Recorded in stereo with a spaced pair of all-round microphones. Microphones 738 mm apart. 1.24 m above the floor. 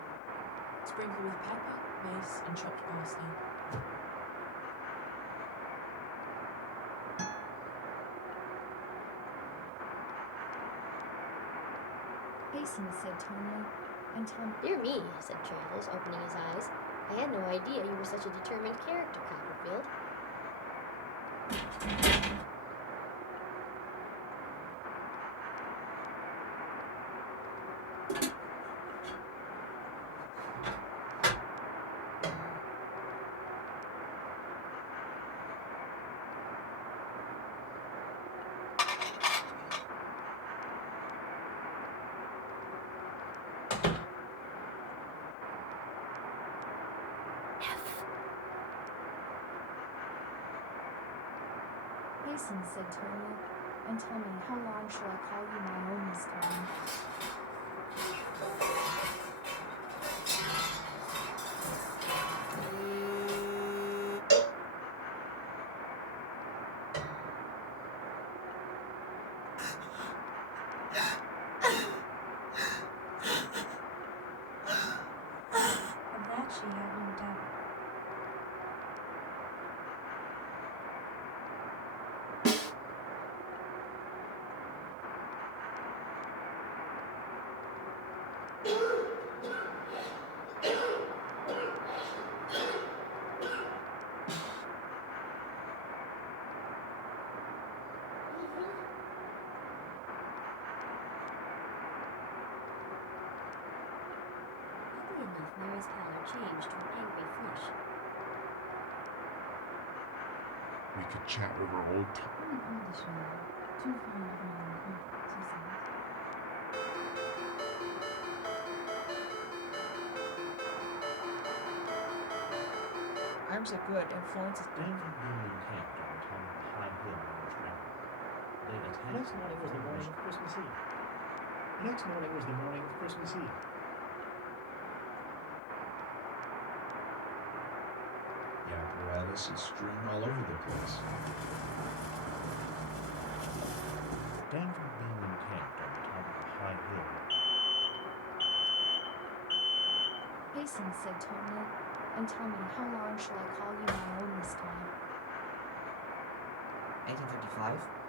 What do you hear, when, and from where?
0.9 s a woman speaking: 65° left (ahead or behind), 1.0 m
3.7 s a whoosh: 30° right (ahead or behind), 2.5 m
7.2 s a guitar: 45° right (ahead or behind), 2.0 m
12.5 s a woman speaking: 10° left (ahead or behind), 0.5 m
14.6 s a woman speaking: 70° left (ahead or behind), 0.8 m
21.5 s a rattle: 15° right (ahead or behind), 3 m
28.1 s dishes clattering: 40° right (ahead or behind), 2.5 m
32.2 s a piano: 45° right (ahead or behind), 0.9 m
38.8 s dishes clattering: 55° left (ahead or behind), 0.8 m
43.7 s a door slam: 40° left (ahead or behind), 1.2 m
47.6 s whispering: 75° right (ahead or behind), 0.5 m
52.2 s a woman speaking: 5° right (ahead or behind), 1.4 m
56.4 s dishes clattering: 40° right (ahead or behind), 3.5 m
62.5 s a phone buzzing: 15° left (ahead or behind), 0.6 m
64.3 s a cowbell: 35° right (ahead or behind), 1.1 m
66.9 s a piano: 30° right (ahead or behind), 1.3 m
69.6 s crying: 5° right (ahead or behind), 3 m
76.1 s a woman speaking: 30° right (ahead or behind), 3.5 m
82.5 s a snare drum: 30° right (ahead or behind), 2.5 m
88.6 s a cough: 10° right (ahead or behind), 3 m
94.3 s a snare drum: 40° right (ahead or behind), 2.5 m
98.3 s a child speaking: 40° right (ahead or behind), 1.5 m
104.9 s a woman speaking: 25° right (ahead or behind), 1.5 m
111.0 s a man speaking: 35° right (ahead or behind), 0.6 m
112.4 s a woman speaking: 5° right (ahead or behind), 3 m
116.7 s a ringtone: 5° right (ahead or behind), 3.5 m
123.5 s a woman speaking: 40° left (ahead or behind), 0.6 m
124.8 s a man speaking: 15° right (ahead or behind), 2 m
129.1 s a man speaking: 10° right (ahead or behind), 3 m
131.8 s a man speaking: 10° right (ahead or behind), 2.5 m
138.6 s a man speaking: 25° right (ahead or behind), 2.5 m
140.7 s boiling: 35° left (ahead or behind), 1.3 m
144.5 s a man speaking: 50° left (ahead or behind), 0.6 m
147.3 s a fire alarm: 45° right (ahead or behind), 1.5 m
150.5 s a woman speaking: centre (ahead or behind), 0.9 m
153.9 s a door slam: 15° left (ahead or behind), 1.7 m
157.1 s a man speaking: 30° right (ahead or behind), 1.5 m